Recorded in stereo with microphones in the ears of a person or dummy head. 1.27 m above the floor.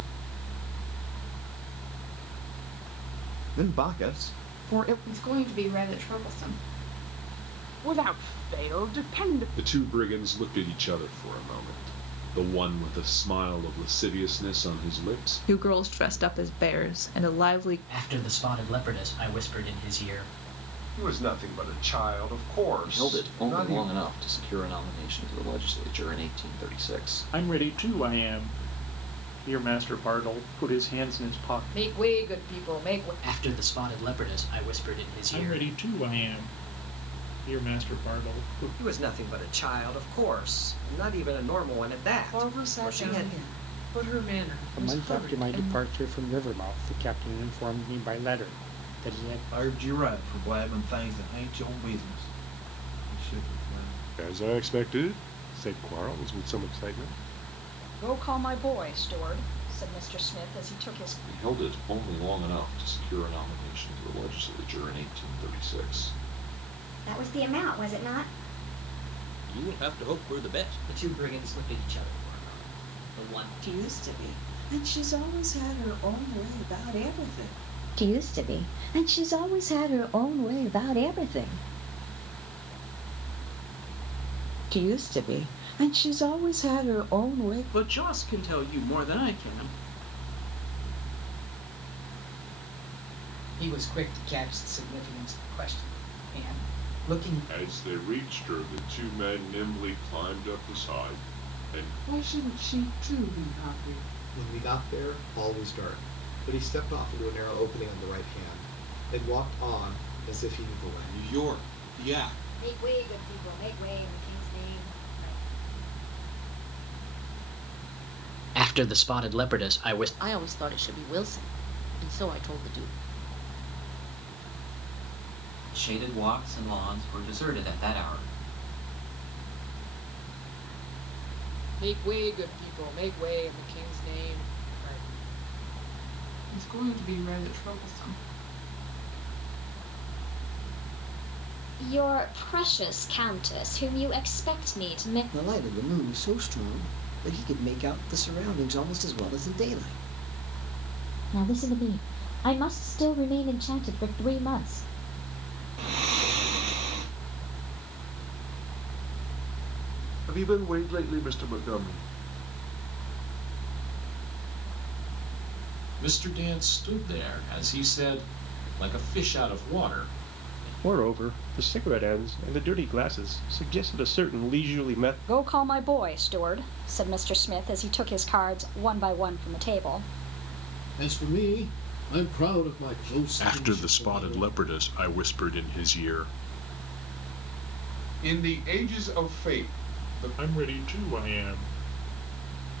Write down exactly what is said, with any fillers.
Then Bacchus, for it was going to be rather troublesome. Without fail, depend... The two brigands looked at each other for a moment, the one with a smile of lasciviousness on his lips. Two girls dressed up as bears, and a lively... After the spotted leopardess, I whispered in his ear. He was nothing but a child, of course. He held it only Not long even... enough to secure a nomination to the legislature in eighteen thirty-six. I'm ready too, I am. Here Master Bartle put his hands in his pocket. Make way, good people, make way. After the spotted leopardess, I whispered in his ear. I'm ready too, I am. Here Master Bartle put... He was nothing but a child, of course. Not even a normal one at that. Barbara sat down had... again, but her manner A was month after my and... departure from Rivermouth, the captain informed me by letter that he had... Served you right for blabbing things that ain't your business. He shook his leg. As I expected, said Quarles with some excitement. Go call my boy, Steward, said Mister Smith as he took his... He held it only long enough to secure a nomination to the legislature in eighteen thirty-six. That was the amount, was it not? You will have to hope we're the best. The two brigands looked at each other for a moment. The one... She used to be, and she's always had her own way about everything. She used to be, and she's always had her own way about everything. She used to be, and she's always had her own way. But Joss can tell you more than I can. He was quick to catch the significance of the question, and, looking... As they reached her, the two men nimbly climbed up the side, and... Why shouldn't she, too, be happy? When we got there, all was dark, but he stepped off into a narrow opening on the right hand, and walked on as if he knew the way. New York, yeah. Make way, good people, make way in the King's name. Right. After the spotted leopardess, I was... I always thought it should be Wilson, and so I told the Duke. Shaded walks and lawns were deserted at that hour. Make way, good people, make way in the King's name. Right. It's going to be rather troublesome. Your precious Countess, whom you expect me to make... The light of the moon was so strong that he could make out the surroundings almost as well as in daylight. Now listen to me. I must still remain enchanted for three months. Have you been worried lately, Mister Montgomery? Mister Dance stood there, as he said, like a fish out of water. Moreover, the cigarette ends and the dirty glasses suggested a certain leisurely method. Go call my boy, Steward, said Mister Smith as he took his cards one by one from the table. As for me, I'm proud of my close... After the spotted leopardess, I whispered in his ear. In the ages of fate, the... I'm ready too, I am.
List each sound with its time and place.
3.6 s a man speaking: 85° right, 0.6 m
5.1 s a woman speaking: 45° right (ahead or behind), 2.5 m
7.8 s a woman speaking: 20° right (ahead or behind), 0.6 m
9.6 s a man speaking: 50° right (ahead or behind), 0.7 m
15.5 s a woman speaking: 65° left (ahead or behind), 0.7 m
17.9 s a man speaking: 55° right (ahead or behind), 3.5 m
21.0 s a man speaking: 15° right (ahead or behind), 2.5 m
22.8 s a man speaking: 10° right (ahead or behind), 2 m
27.3 s a man speaking: 20° left (ahead or behind), 1.3 m
31.7 s a woman speaking: 5° left (ahead or behind), 1.6 m
33.2 s a man speaking: 80° right, 2.5 m
35.3 s a man speaking: 45° left (ahead or behind), 0.9 m
38.8 s a man speaking: 80° right, 1.5 m
42.3 s a woman speaking: 50° right (ahead or behind), 2.5 m
44.8 s a man speaking: 20° right (ahead or behind), 0.5 m
49.5 s a man speaking: 40° right (ahead or behind), 3 m
54.2 s a man speaking: centre (ahead or behind), 0.5 m
58.0 s a woman speaking: 5° left (ahead or behind), 1.7 m
61.3 s a man speaking: 30° right (ahead or behind), 3 m
67.1 s a woman speaking: 40° right (ahead or behind), 3 m
69.5 s a man speaking: 45° right (ahead or behind), 0.8 m
70.9 s a man speaking: 35° right (ahead or behind), 1.7 m
73.6 s a woman speaking: 85° right, 3 m
78.0 s a woman speaking: 20° right (ahead or behind), 0.8 m
84.7 s a woman speaking: 15° right (ahead or behind), 0.7 m
87.7 s a woman speaking: 85° left, 1.2 m
93.6 s a man speaking: 15° right (ahead or behind), 3 m
97.5 s a man speaking: 30° right (ahead or behind), 3 m
102.1 s a woman speaking: 65° right (ahead or behind), 1.7 m
104.3 s a man speaking: 45° left (ahead or behind), 1.8 m
111.0 s a man speaking: 70° right (ahead or behind), 3 m
112.6 s a woman speaking: 60° left (ahead or behind), 1.4 m
118.5 s a man speaking: 5° right (ahead or behind), 0.7 m
120.2 s a woman speaking: 20° right (ahead or behind), 1.0 m
125.7 s a man speaking: 70° right (ahead or behind), 4 m
131.8 s a woman speaking: 30° right (ahead or behind), 1.7 m
136.5 s a woman speaking: 85° right, 3.5 m
141.8 s a woman speaking: 30° left (ahead or behind), 1.3 m
145.3 s a man speaking: 80° right, 1.5 m
151.3 s a woman speaking: 30° left (ahead or behind), 0.7 m
155.8 s snoring: 30° right (ahead or behind), 0.8 m
160.3 s a man speaking: 5° right (ahead or behind), 1.1 m
166.0 s a man speaking: 80° right, 3.5 m
170.8 s a man speaking: 40° right (ahead or behind), 0.5 m
175.3 s a woman speaking: 25° right (ahead or behind), 0.6 m
181.0 s a man speaking: 55° left (ahead or behind), 0.8 m
183.4 s a man speaking: 85° left, 0.6 m
188.2 s a man speaking: 65° right (ahead or behind), 2.5 m
190.4 s a man speaking: centre (ahead or behind), 1.8 m